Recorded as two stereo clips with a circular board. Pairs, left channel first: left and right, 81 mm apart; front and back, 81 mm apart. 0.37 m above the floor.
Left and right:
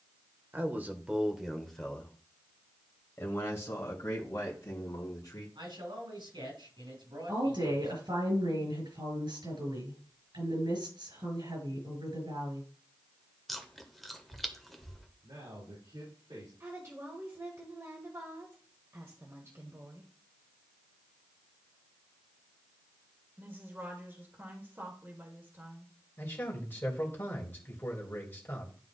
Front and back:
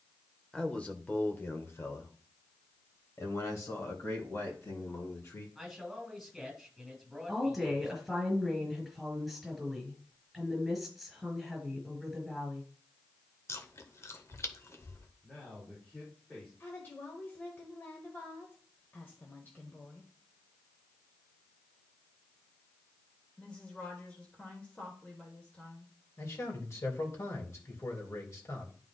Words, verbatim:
I was a bold young fellow, and when I saw a great white thing among the trees, I shall only sketch in its broad. All day a fine rain had fallen steadily, and the mists hung heavy over the valley. Now the kid faced. Haven't you always lived in the land of Oz? Asked the Munchkin boy. Missus Rogers was crying softly by this time. I shouted several times before the rain stopped.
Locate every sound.
0.5 s a man speaking: 65° right, 1.0 m; by 5.5 s 45° left, 2.5 m
5.5 s a man speaking: 85° right, 4.5 m
7.3 s a woman speaking: 85° right, 5 m
13.5 s chewing: 5° left, 0.8 m
15.2 s a man speaking: 70° right, 4.5 m
16.6 s a woman speaking: 50° right, 1.3 m
23.4 s a woman speaking: 60° right, 1.4 m
26.2 s a man speaking: 35° left, 2 m